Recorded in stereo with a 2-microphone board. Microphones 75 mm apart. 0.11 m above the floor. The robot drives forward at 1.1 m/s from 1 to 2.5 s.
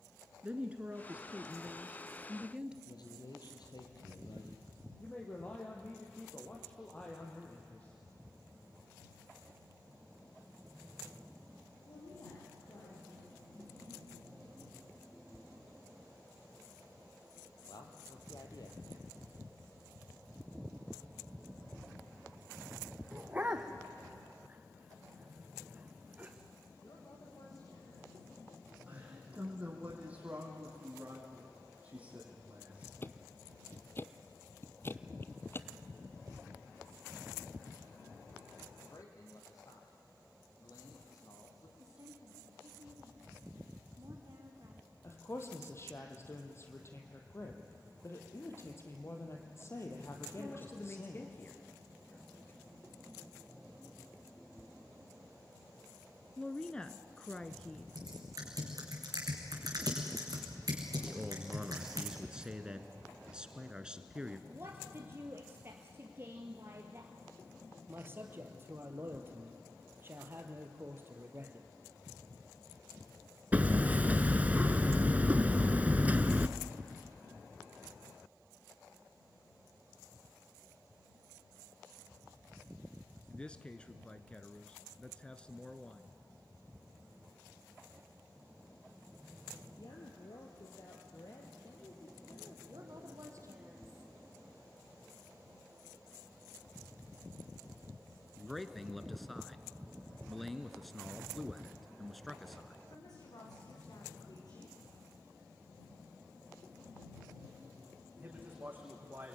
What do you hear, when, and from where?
0.4 s a woman speaking: 20° right (ahead or behind), 1.4 m; by 2.8 s 15° right (ahead or behind), 1.8 m
2.9 s a man speaking: 65° left (ahead or behind), 3.5 m
5.0 s a man speaking: 25° left (ahead or behind), 3.5 m
11.8 s a woman speaking: 50° left (ahead or behind), 9 m
17.7 s a man speaking: 65° left (ahead or behind), 3 m
23.1 s a dog barking: 20° right (ahead or behind), 2 m
26.8 s a woman speaking: 50° left (ahead or behind), 7.5 m
28.9 s a man speaking: 15° right (ahead or behind), 5 m
33.0 s ticking: 30° left (ahead or behind), 0.7 m
38.8 s a man speaking: 50° left (ahead or behind), 5.5 m
41.8 s a woman speaking: 45° right (ahead or behind), 6.5 m
45.0 s a woman speaking: 35° left (ahead or behind), 3.5 m
50.4 s a man speaking: 30° left (ahead or behind), 1.9 m
56.4 s a woman speaking: 10° left (ahead or behind), 1.1 m
58.0 s typing on a keyboard: 50° right (ahead or behind), 3.5 m
61.0 s a man speaking: 10° right (ahead or behind), 1.4 m
64.5 s a woman speaking: 30° right (ahead or behind), 2 m
67.9 s a man speaking: 30° right (ahead or behind), 2.5 m
73.5 s hammering: 20° right (ahead or behind), 0.8 m
83.3 s a man speaking: 15° left (ahead or behind), 1.2 m
89.7 s a woman speaking: 60° left (ahead or behind), 2.5 m
92.7 s a woman speaking: 45° right (ahead or behind), 4 m
98.4 s a man speaking: centre (ahead or behind), 1.1 m
102.9 s a woman speaking: 60° left (ahead or behind), 8 m
108.2 s a man speaking: 25° right (ahead or behind), 6 m